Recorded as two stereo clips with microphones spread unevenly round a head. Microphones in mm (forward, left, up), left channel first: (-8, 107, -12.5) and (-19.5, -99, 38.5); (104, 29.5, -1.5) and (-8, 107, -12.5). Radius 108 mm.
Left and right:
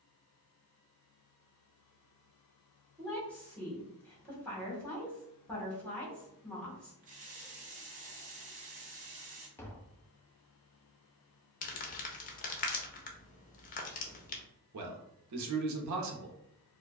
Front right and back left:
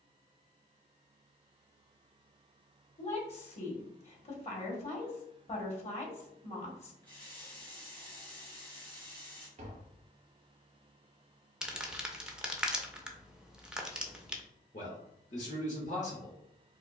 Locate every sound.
3.0 s a woman speaking: straight ahead, 1.5 m
7.0 s a running tap: 110° right, 0.8 m
9.6 s tapping: 175° left, 0.5 m
11.6 s crumpling: 60° left, 0.6 m
14.7 s a man speaking: 95° right, 0.8 m